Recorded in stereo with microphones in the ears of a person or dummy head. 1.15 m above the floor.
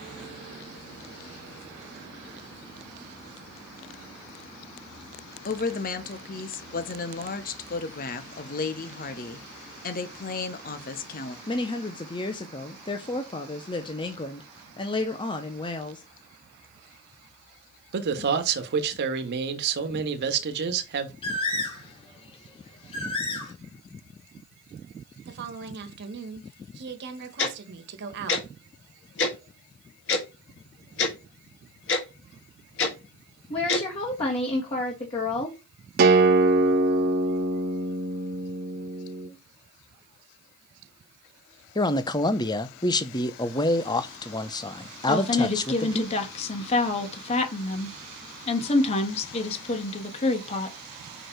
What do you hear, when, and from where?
5.5 s a woman speaking: 40° left (ahead or behind), 0.8 m
11.5 s a woman speaking: 20° left (ahead or behind), 0.6 m
17.9 s a man speaking: 55° right (ahead or behind), 1.1 m
21.2 s a bird: 35° left (ahead or behind), 1.8 m
25.2 s a woman speaking: 60° right (ahead or behind), 1.3 m
27.4 s ticking: 70° left (ahead or behind), 3 m
33.5 s a woman speaking: 25° left (ahead or behind), 1.6 m
36.0 s a guitar: 50° right (ahead or behind), 1.2 m
41.8 s a man speaking: 15° left (ahead or behind), 0.5 m
45.1 s a woman speaking: 35° left (ahead or behind), 1.3 m